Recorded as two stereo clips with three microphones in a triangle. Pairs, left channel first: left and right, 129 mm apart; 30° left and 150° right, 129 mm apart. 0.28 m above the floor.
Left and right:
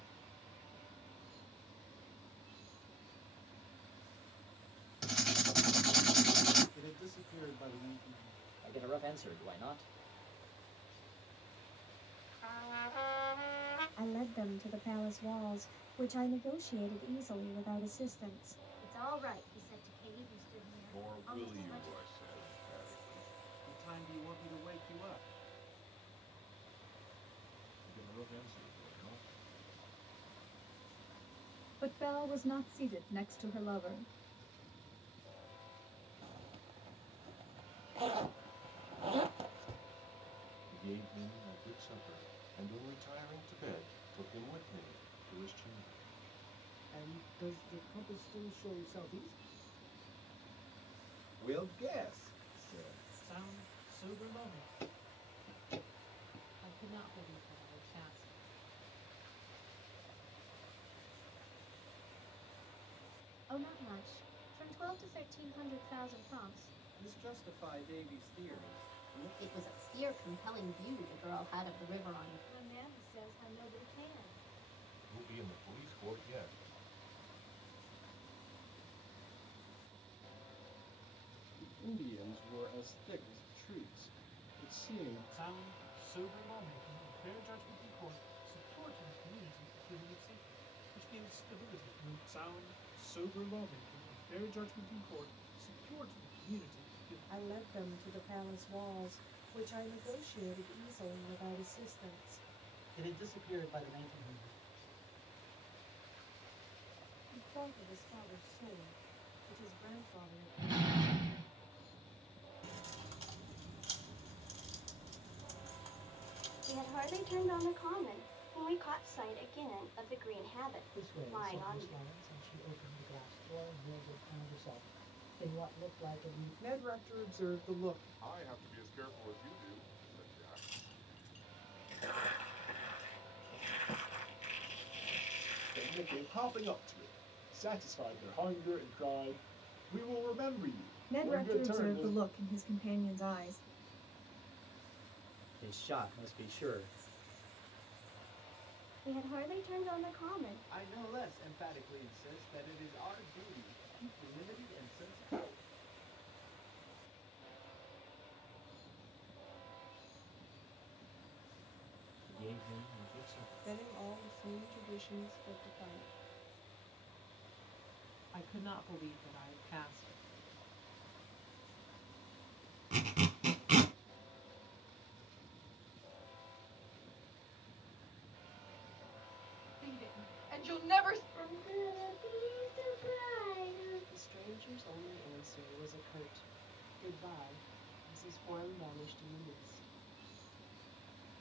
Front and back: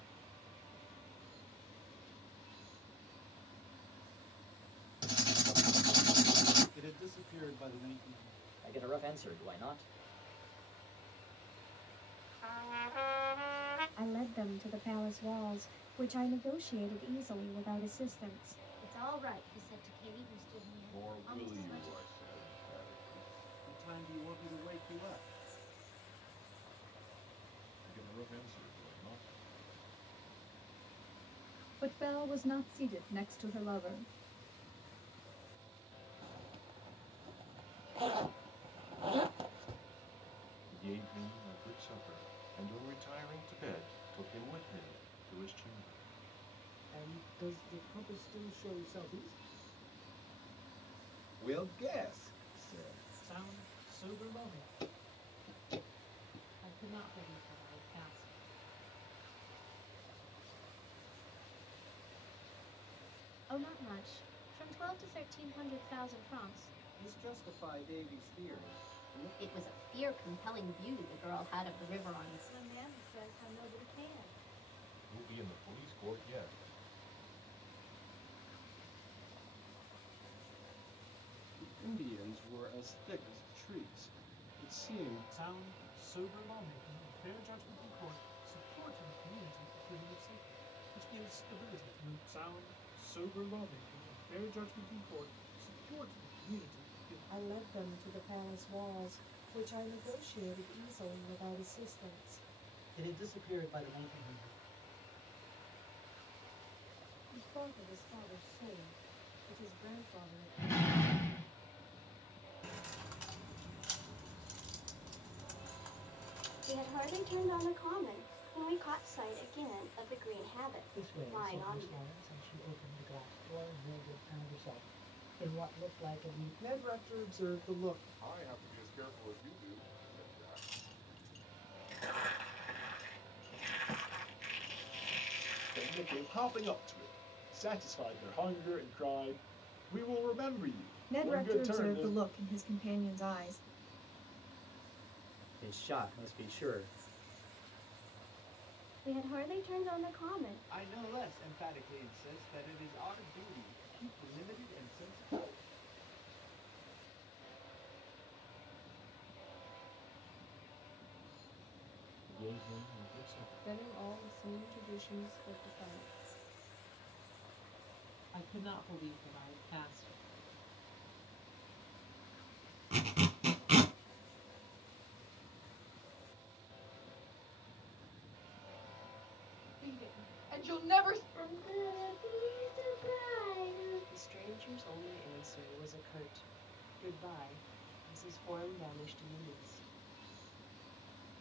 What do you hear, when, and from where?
5.0 s writing: 175° left, 1.0 m
6.8 s a man speaking: 130° left, 2.0 m
8.6 s a man speaking: 100° right, 1.2 m
12.4 s a trumpet: 135° left, 1.5 m
14.0 s a woman speaking: 140° left, 1.0 m
18.8 s a woman speaking: 165° left, 2 m
20.9 s a man speaking: 5° left, 0.9 m
23.7 s a man speaking: straight behind, 1.9 m
27.8 s a man speaking: 65° right, 2.0 m
31.8 s a woman speaking: 145° left, 1.2 m
36.2 s a zipper: 115° right, 0.6 m
40.7 s a man speaking: 75° right, 1.0 m
46.9 s a man speaking: 155° left, 2 m
51.4 s a man speaking: 60° right, 0.9 m
53.2 s a man speaking: 65° right, 1.5 m
54.8 s ticking: 40° left, 0.7 m
56.6 s a woman speaking: 120° right, 1.1 m
63.5 s a woman speaking: 60° right, 0.9 m
67.0 s a man speaking: 15° right, 1.6 m
69.4 s a woman speaking: 45° right, 1.4 m
72.5 s a woman speaking: 80° left, 1.0 m
75.1 s a man speaking: 140° right, 1.2 m
81.6 s a man speaking: 125° left, 1.9 m
85.3 s a man speaking: 165° left, 2.5 m
92.3 s a man speaking: 175° left, 0.9 m
97.3 s a woman speaking: 145° right, 1.3 m
103.0 s a man speaking: 165° left, 2.5 m
107.3 s a woman speaking: 160° left, 1.7 m
110.6 s a door slam: 40° right, 1.4 m
112.6 s keys jangling: 70° right, 1.4 m
116.7 s a woman speaking: 170° left, 2 m
121.0 s a man speaking: 135° left, 1.4 m
126.6 s a woman speaking: 150° right, 1.2 m
128.2 s a man speaking: 175° left, 2 m
130.6 s a crack: 115° left, 1.2 m
135.8 s a man speaking: 60° right, 1.1 m
141.1 s a woman speaking: 125° left, 0.9 m
145.6 s a man speaking: 110° right, 1.0 m
149.1 s a woman speaking: 100° right, 0.9 m
150.7 s a man speaking: 140° left, 2.5 m
155.3 s a whoosh: straight behind, 0.5 m
162.3 s a man speaking: 175° left, 2 m
163.7 s a woman speaking: 5° left, 1.0 m
168.3 s a woman speaking: 20° left, 1.3 m
172.9 s a zipper: 115° right, 0.7 m
179.8 s a shout: 175° left, 1.9 m
181.3 s singing: 55° left, 0.6 m
184.1 s a woman speaking: 65° right, 1.5 m